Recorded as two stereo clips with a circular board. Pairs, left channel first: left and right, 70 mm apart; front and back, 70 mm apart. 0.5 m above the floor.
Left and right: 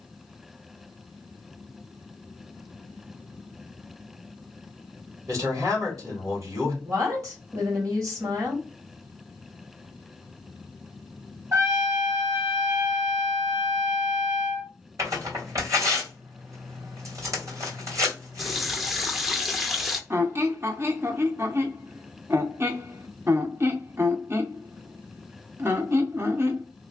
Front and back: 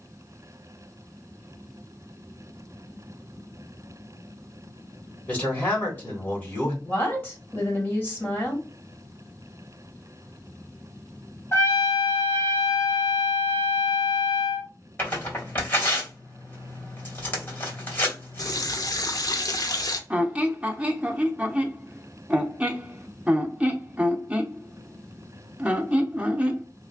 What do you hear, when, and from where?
5.3 s a man speaking: 65° right, 2.5 m
6.8 s a woman speaking: 55° right, 2.5 m
11.5 s a trumpet: 50° right, 2 m
15.0 s tearing paper: 55° right, 2.5 m
18.4 s a running tap: straight ahead, 0.5 m
20.1 s a squeak: 120° right, 0.6 m